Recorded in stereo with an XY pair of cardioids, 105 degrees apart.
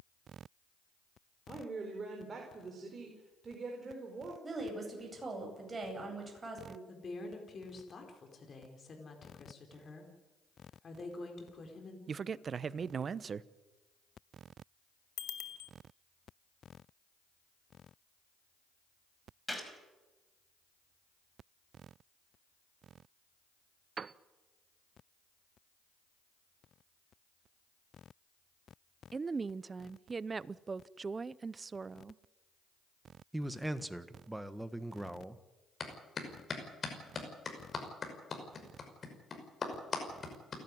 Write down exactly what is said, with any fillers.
I merely ran back to the city to get a drink of water. Lily was to be told the day on which Crosby... The Baird appears thoughtful today, said Monte Cristo to her. Are they going to put him in... You forget that I have made no answer. In the meantime, he had met with both joy and sorrow. He was answered by a loving growl.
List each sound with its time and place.
1.5 s a woman speaking: 35° right, 4.5 m
4.4 s a woman speaking: 25° right, 9.5 m
6.9 s a woman speaking: 40° left, 4.5 m
12.1 s a man speaking: 40° right, 0.9 m
15.2 s a bicycle bell: 70° left, 2.5 m
19.5 s a gunshot: 10° left, 5 m
24.0 s a piano: 40° right, 0.7 m
29.1 s a woman speaking: 30° right, 0.6 m
33.3 s a man speaking: 10° right, 1.5 m
35.8 s a clap: 35° left, 5.5 m